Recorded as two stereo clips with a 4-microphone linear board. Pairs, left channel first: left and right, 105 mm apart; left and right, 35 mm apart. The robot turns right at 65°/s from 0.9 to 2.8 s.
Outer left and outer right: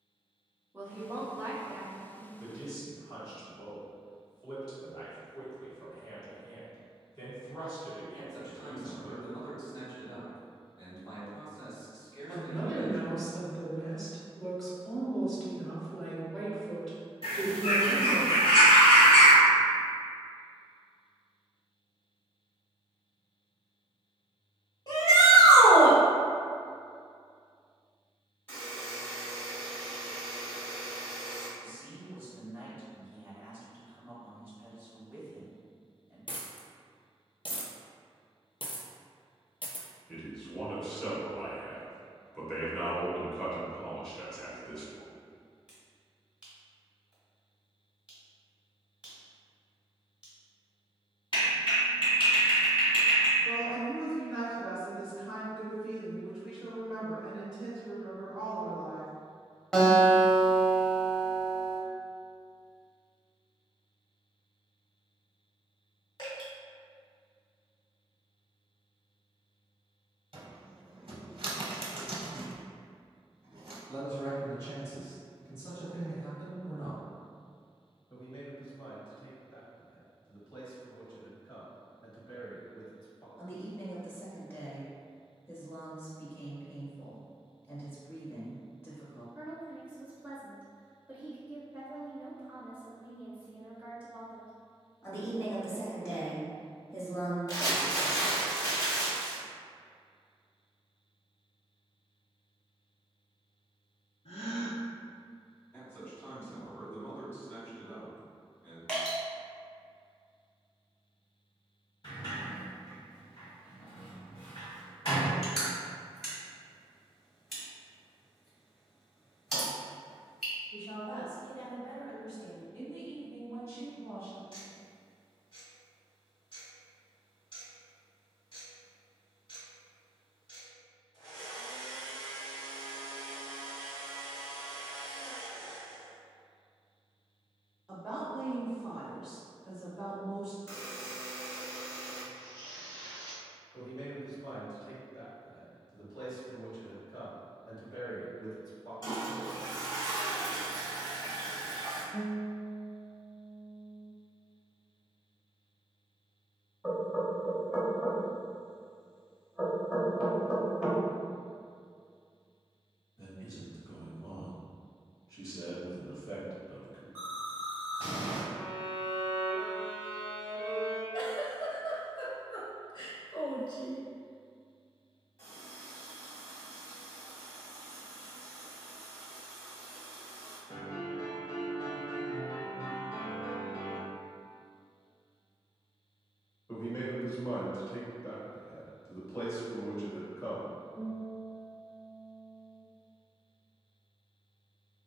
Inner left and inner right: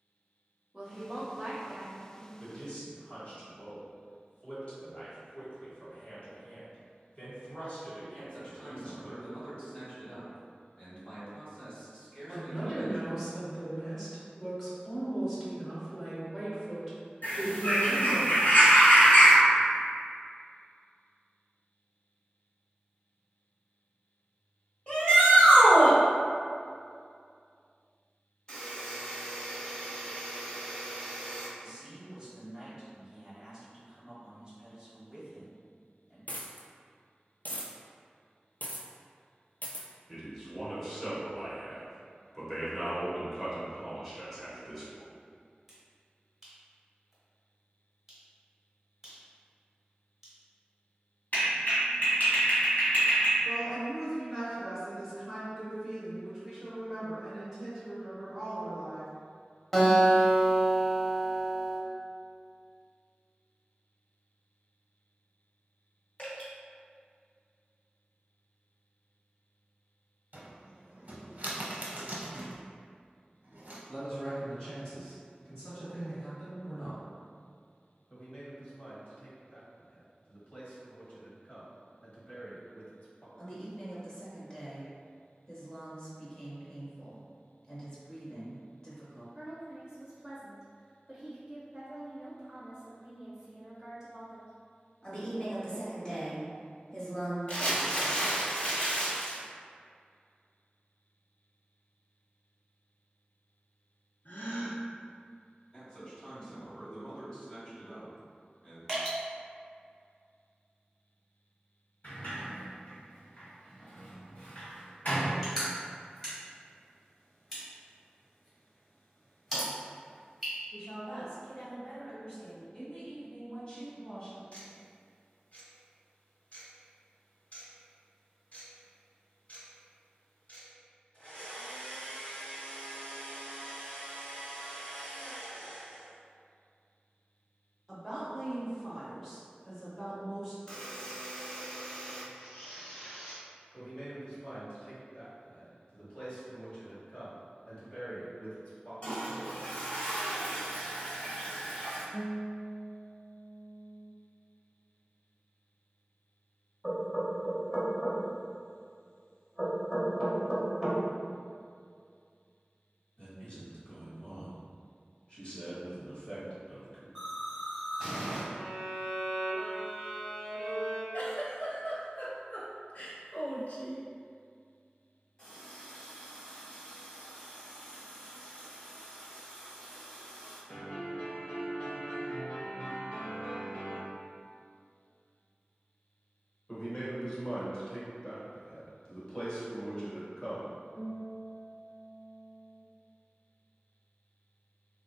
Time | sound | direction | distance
0.7 | a woman speaking | 130° right | 1.0 m
2.4 | a man speaking | 25° left (ahead or behind) | 1.3 m
8.1 | a man speaking | 40° left (ahead or behind) | 1.9 m
12.3 | a woman speaking | 5° left (ahead or behind) | 1.3 m
17.2 | a bird | 80° left | 1.1 m
24.9 | a shout | 40° left (ahead or behind) | 1.6 m
28.5 | a buzzer | 20° left (ahead or behind) | 1.7 m
31.6 | a man speaking | 20° right (ahead or behind) | 1.4 m
36.3 | a dropped coin | 60° left (ahead or behind) | 0.5 m
40.1 | a man speaking | 5° left (ahead or behind) | 1.0 m
45.7 | a finger snap | 10° right (ahead or behind) | 1.3 m
51.3 | a clap | 55° left (ahead or behind) | 1.5 m
53.5 | a woman speaking | 5° right (ahead or behind) | 0.8 m
59.7 | a guitar | 5° left (ahead or behind) | 0.7 m
66.2 | dripping | 45° left (ahead or behind) | 1.3 m
70.3 | a cupboard door | 60° right (ahead or behind) | 0.7 m
73.9 | a man speaking | 25° left (ahead or behind) | 1.9 m
78.1 | a man speaking | 50° left (ahead or behind) | 1.4 m
83.4 | a woman speaking | 20° left (ahead or behind) | 0.9 m
89.3 | a woman speaking | 15° right (ahead or behind) | 1.0 m
95.0 | a woman speaking | 30° left (ahead or behind) | 1.1 m
97.5 | crumpling | 35° left (ahead or behind) | 1.1 m
104.2 | a gasp | 80° left | 0.8 m
105.7 | a man speaking | 20° left (ahead or behind) | 1.6 m
108.9 | dripping | 10° left (ahead or behind) | 1.4 m
112.0 | a sliding door | 55° left (ahead or behind) | 1.4 m
115.4 | crushing | centre (ahead or behind) | 1.8 m
120.7 | a woman speaking | 35° left (ahead or behind) | 1.9 m
122.7 | a woman speaking | 30° left (ahead or behind) | 1.9 m
124.5 | ticking | 55° left (ahead or behind) | 1.0 m
131.1 | a blender | 45° left (ahead or behind) | 1.4 m
137.9 | a woman speaking | 5° right (ahead or behind) | 0.9 m
140.7 | a buzzer | 30° left (ahead or behind) | 0.9 m
142.3 | tearing paper | 35° left (ahead or behind) | 1.5 m
143.7 | a man speaking | 40° left (ahead or behind) | 1.4 m
149.0 | a toilet flushing | 40° left (ahead or behind) | 1.8 m
152.1 | a guitar | 85° left | 1.0 m
156.8 | knocking | 5° right (ahead or behind) | 0.9 m
163.2 | a man speaking | 35° left (ahead or behind) | 1.0 m
167.2 | an explosion | 25° right (ahead or behind) | 1.4 m
168.5 | a violin | 10° left (ahead or behind) | 0.7 m
171.1 | a giggle | 45° left (ahead or behind) | 0.6 m
175.4 | a running tap | 30° left (ahead or behind) | 1.5 m
180.7 | a piano | 40° left (ahead or behind) | 0.7 m
186.7 | a man speaking | 30° left (ahead or behind) | 0.9 m
191.0 | a guitar | 40° left (ahead or behind) | 0.8 m